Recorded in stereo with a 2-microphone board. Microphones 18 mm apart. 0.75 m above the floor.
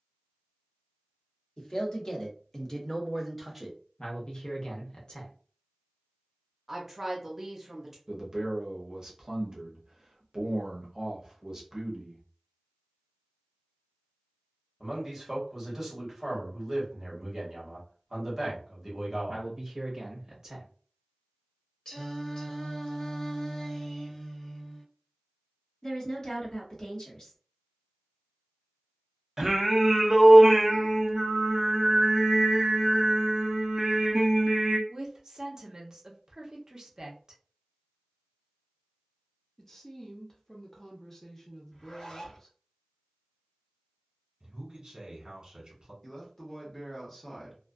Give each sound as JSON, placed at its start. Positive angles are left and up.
{"t": 1.6, "sound": "a man speaking", "side_deg": 50, "distance_m": 1.1}
{"t": 4.0, "sound": "a man speaking", "side_deg": 50, "distance_m": 0.8}
{"t": 6.7, "sound": "a woman speaking", "side_deg": -20, "distance_m": 0.8}
{"t": 8.1, "sound": "a man speaking", "side_deg": -45, "distance_m": 0.9}
{"t": 14.8, "sound": "a man speaking", "side_deg": -20, "distance_m": 1.3}
{"t": 19.3, "sound": "a man speaking", "side_deg": -35, "distance_m": 1.0}
{"t": 21.9, "sound": "singing", "side_deg": 50, "distance_m": 1.2}
{"t": 25.8, "sound": "a woman speaking", "side_deg": 35, "distance_m": 1.4}
{"t": 29.4, "sound": "singing", "side_deg": -30, "distance_m": 0.7}
{"t": 34.9, "sound": "a woman speaking", "side_deg": -40, "distance_m": 0.7}
{"t": 39.6, "sound": "a woman speaking", "side_deg": 25, "distance_m": 0.7}
{"t": 41.7, "sound": "a zipper", "side_deg": 60, "distance_m": 1.6}
{"t": 44.4, "sound": "a man speaking", "side_deg": -55, "distance_m": 1.4}
{"t": 46.0, "sound": "a man speaking", "side_deg": 20, "distance_m": 1.0}